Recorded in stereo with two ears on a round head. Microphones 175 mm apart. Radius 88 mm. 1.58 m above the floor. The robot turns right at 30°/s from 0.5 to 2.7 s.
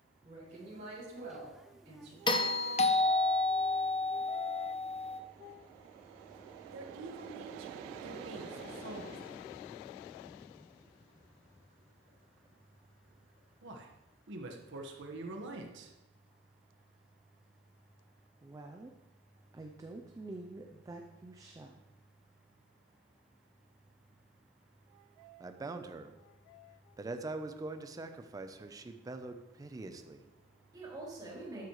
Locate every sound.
0.2 s a woman speaking: 145° right, 5 m; by 2.2 s 95° right, 5 m
2.3 s a doorbell: 25° left (ahead or behind), 0.7 m; by 5.2 s 35° left (ahead or behind), 0.7 m
6.7 s a woman speaking: 70° right (ahead or behind), 1.7 m
13.6 s a man speaking: 65° right (ahead or behind), 1.6 m
18.4 s a woman speaking: 15° right (ahead or behind), 0.6 m
25.4 s a man speaking: 20° right (ahead or behind), 0.7 m
30.7 s a woman speaking: 20° right (ahead or behind), 3.5 m